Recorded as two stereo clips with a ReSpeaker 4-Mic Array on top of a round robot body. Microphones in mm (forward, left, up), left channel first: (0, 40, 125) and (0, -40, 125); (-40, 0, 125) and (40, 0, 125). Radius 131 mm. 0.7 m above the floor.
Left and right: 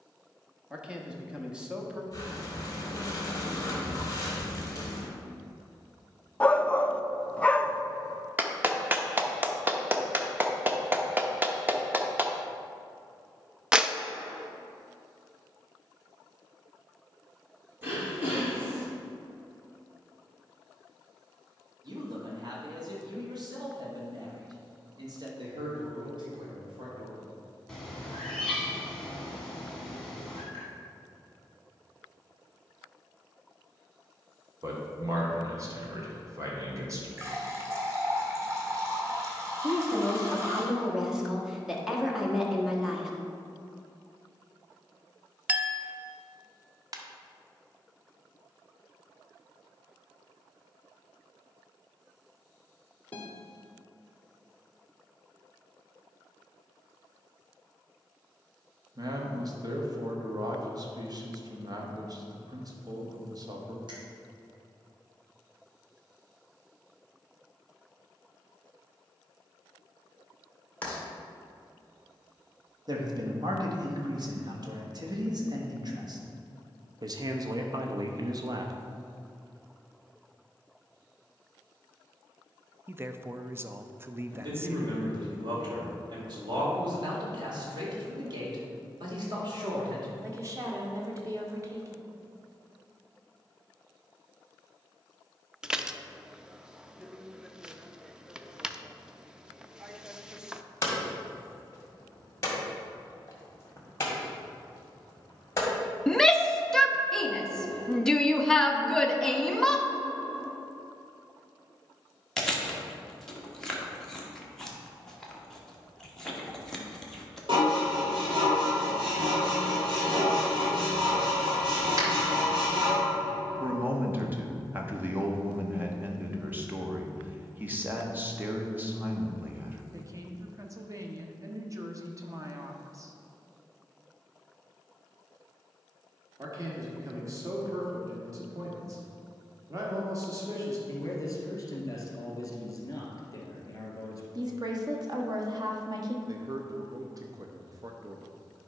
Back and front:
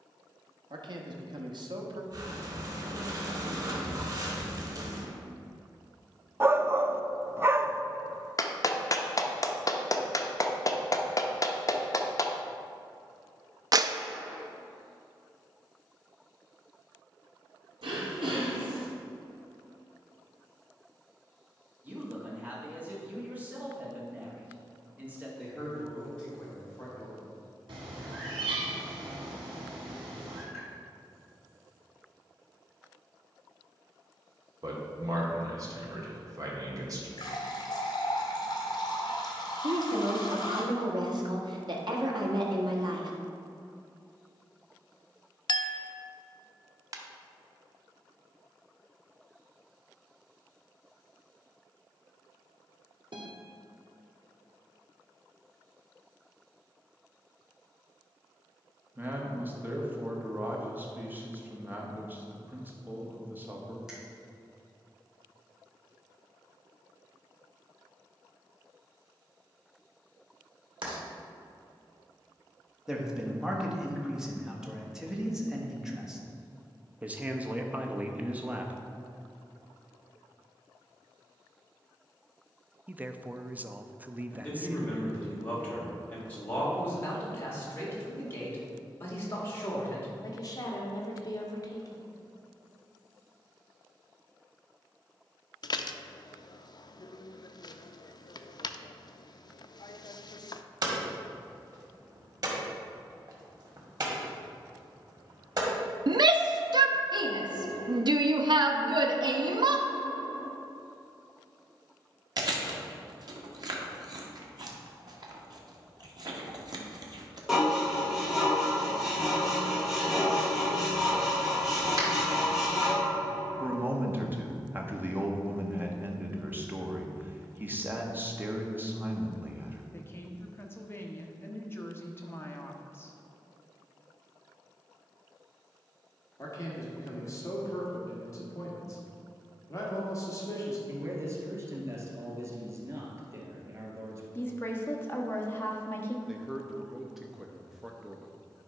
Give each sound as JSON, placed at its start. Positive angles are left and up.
{"t": 0.7, "sound": "a man speaking", "azimuth_deg": -10, "distance_m": 1.2}
{"t": 2.1, "sound": "breathing", "azimuth_deg": 40, "distance_m": 2.5}
{"t": 6.4, "sound": "a shout", "azimuth_deg": 30, "distance_m": 0.6}
{"t": 8.4, "sound": "a clap", "azimuth_deg": -150, "distance_m": 0.8}
{"t": 13.7, "sound": "a clap", "azimuth_deg": -10, "distance_m": 0.6}
{"t": 17.8, "sound": "throat clearing", "azimuth_deg": -25, "distance_m": 3.0}
{"t": 21.8, "sound": "a man speaking", "azimuth_deg": -65, "distance_m": 2.0}
{"t": 25.4, "sound": "a man speaking", "azimuth_deg": -100, "distance_m": 1.9}
{"t": 27.7, "sound": "a bird", "azimuth_deg": 5, "distance_m": 1.3}
{"t": 30.5, "sound": "tapping", "azimuth_deg": -95, "distance_m": 3.0}
{"t": 34.6, "sound": "a man speaking", "azimuth_deg": -40, "distance_m": 1.8}
{"t": 37.2, "sound": "a running tap", "azimuth_deg": -145, "distance_m": 1.5}
{"t": 39.6, "sound": "a woman speaking", "azimuth_deg": -5, "distance_m": 1.6}
{"t": 45.5, "sound": "a clink", "azimuth_deg": -160, "distance_m": 0.6}
{"t": 46.9, "sound": "a ringtone", "azimuth_deg": -45, "distance_m": 0.6}
{"t": 53.1, "sound": "a guitar", "azimuth_deg": 20, "distance_m": 1.4}
{"t": 59.0, "sound": "a man speaking", "azimuth_deg": -65, "distance_m": 1.6}
{"t": 63.9, "sound": "a finger snap", "azimuth_deg": -85, "distance_m": 2.0}
{"t": 70.8, "sound": "writing", "azimuth_deg": 20, "distance_m": 1.8}
{"t": 72.9, "sound": "a man speaking", "azimuth_deg": -80, "distance_m": 1.5}
{"t": 77.0, "sound": "a man speaking", "azimuth_deg": -70, "distance_m": 0.7}
{"t": 82.9, "sound": "a man speaking", "azimuth_deg": -55, "distance_m": 0.6}
{"t": 84.3, "sound": "a man speaking", "azimuth_deg": -110, "distance_m": 3.0}
{"t": 86.8, "sound": "a man speaking", "azimuth_deg": -120, "distance_m": 2.5}
{"t": 90.2, "sound": "a woman speaking", "azimuth_deg": -135, "distance_m": 1.6}
{"t": 95.6, "sound": "dishes clattering", "azimuth_deg": -170, "distance_m": 0.5}
{"t": 100.8, "sound": "hammering", "azimuth_deg": 35, "distance_m": 2.0}
{"t": 106.1, "sound": "a shout", "azimuth_deg": 10, "distance_m": 0.9}
{"t": 112.4, "sound": "chewing", "azimuth_deg": 10, "distance_m": 1.5}
{"t": 117.5, "sound": "dishes clattering", "azimuth_deg": -85, "distance_m": 2.5}
{"t": 122.0, "sound": "a finger snap", "azimuth_deg": -40, "distance_m": 2.5}
{"t": 123.6, "sound": "a man speaking", "azimuth_deg": -45, "distance_m": 1.2}
{"t": 129.9, "sound": "a woman speaking", "azimuth_deg": -125, "distance_m": 1.1}
{"t": 136.4, "sound": "a man speaking", "azimuth_deg": -135, "distance_m": 1.5}
{"t": 140.9, "sound": "a man speaking", "azimuth_deg": 45, "distance_m": 2.0}
{"t": 144.3, "sound": "a woman speaking", "azimuth_deg": -120, "distance_m": 1.2}
{"t": 146.3, "sound": "a man speaking", "azimuth_deg": -85, "distance_m": 0.7}